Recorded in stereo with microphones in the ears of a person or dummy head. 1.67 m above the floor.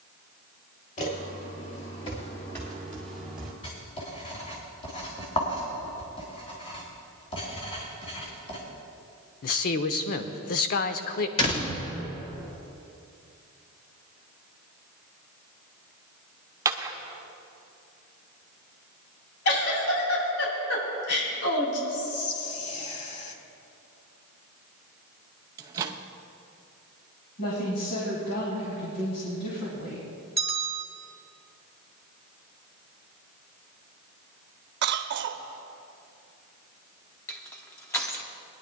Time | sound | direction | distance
1.0 | footsteps | 40° left (ahead or behind) | 2 m
3.6 | writing | 35° left (ahead or behind) | 3.5 m
9.4 | a man speaking | 55° left (ahead or behind) | 0.7 m
11.4 | a door slam | 35° left (ahead or behind) | 1.6 m
16.6 | a clap | 15° right (ahead or behind) | 0.6 m
19.4 | a giggle | 70° left (ahead or behind) | 4.5 m
21.9 | whispering | 35° left (ahead or behind) | 2.5 m
25.6 | a microwave | 25° right (ahead or behind) | 0.6 m
27.4 | a woman speaking | 60° left (ahead or behind) | 2.5 m
30.4 | a bell | 25° right (ahead or behind) | 0.7 m
34.8 | a cough | 60° right (ahead or behind) | 0.6 m
37.3 | crushing | 10° left (ahead or behind) | 1.1 m